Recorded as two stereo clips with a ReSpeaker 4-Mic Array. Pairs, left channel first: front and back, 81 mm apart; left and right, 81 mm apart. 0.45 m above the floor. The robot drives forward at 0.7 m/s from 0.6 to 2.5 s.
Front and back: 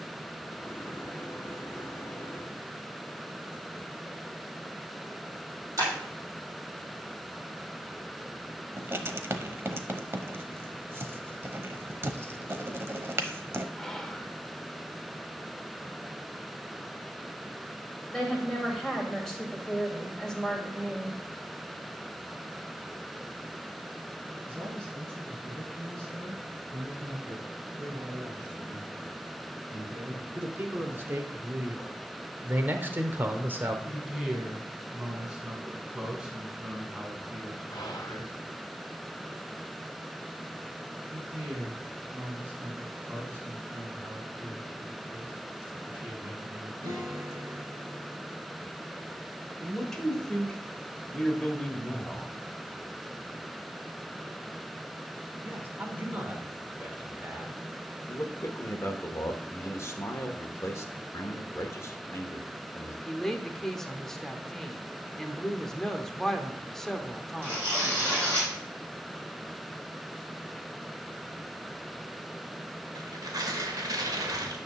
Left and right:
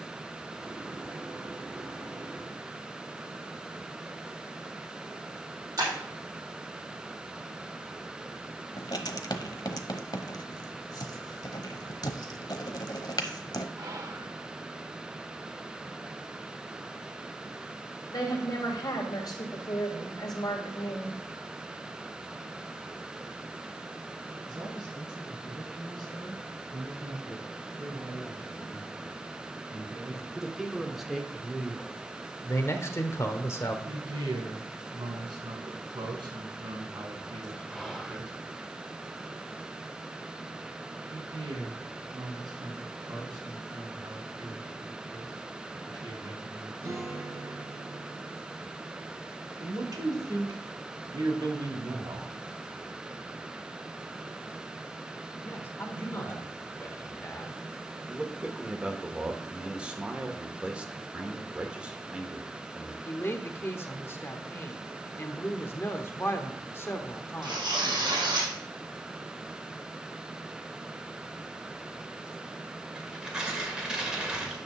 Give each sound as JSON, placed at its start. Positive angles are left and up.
{"t": 5.8, "sound": "breaking glass", "azimuth_deg": -135, "distance_m": 3.0}
{"t": 8.8, "sound": "writing", "azimuth_deg": 120, "distance_m": 0.8}
{"t": 13.8, "sound": "whispering", "azimuth_deg": -80, "distance_m": 1.2}
{"t": 18.1, "sound": "a woman speaking", "azimuth_deg": 85, "distance_m": 2.5}
{"t": 24.4, "sound": "a man speaking", "azimuth_deg": -115, "distance_m": 4.5}
{"t": 26.7, "sound": "a man speaking", "azimuth_deg": -145, "distance_m": 3.5}
{"t": 30.4, "sound": "a man speaking", "azimuth_deg": -170, "distance_m": 1.1}
{"t": 32.4, "sound": "a man speaking", "azimuth_deg": 130, "distance_m": 1.0}
{"t": 33.9, "sound": "a man speaking", "azimuth_deg": -105, "distance_m": 5.0}
{"t": 37.7, "sound": "whispering", "azimuth_deg": -5, "distance_m": 1.7}
{"t": 41.1, "sound": "a man speaking", "azimuth_deg": -115, "distance_m": 4.0}
{"t": 46.8, "sound": "a guitar", "azimuth_deg": -145, "distance_m": 2.0}
{"t": 49.6, "sound": "a man speaking", "azimuth_deg": -80, "distance_m": 1.7}
{"t": 55.4, "sound": "a man speaking", "azimuth_deg": 130, "distance_m": 1.5}
{"t": 58.1, "sound": "a man speaking", "azimuth_deg": -20, "distance_m": 1.2}
{"t": 63.0, "sound": "a woman speaking", "azimuth_deg": 80, "distance_m": 0.9}
{"t": 67.4, "sound": "tearing paper", "azimuth_deg": -120, "distance_m": 4.5}
{"t": 73.0, "sound": "tearing paper", "azimuth_deg": -165, "distance_m": 1.7}